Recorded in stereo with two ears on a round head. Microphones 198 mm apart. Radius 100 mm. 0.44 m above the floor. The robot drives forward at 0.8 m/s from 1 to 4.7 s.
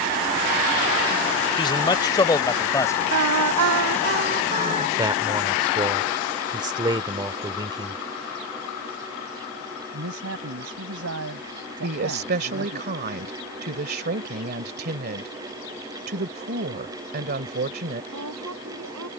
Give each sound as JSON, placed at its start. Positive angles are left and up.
{"t": 1.6, "sound": "a man speaking", "side_deg": 20}
{"t": 3.1, "sound": "singing", "side_deg": -60}
{"t": 5.0, "sound": "a man speaking", "side_deg": -20}
{"t": 9.9, "sound": "a man speaking", "side_deg": -65}
{"t": 11.8, "sound": "a woman speaking", "side_deg": -45}
{"t": 18.1, "sound": "a woman speaking", "side_deg": -75}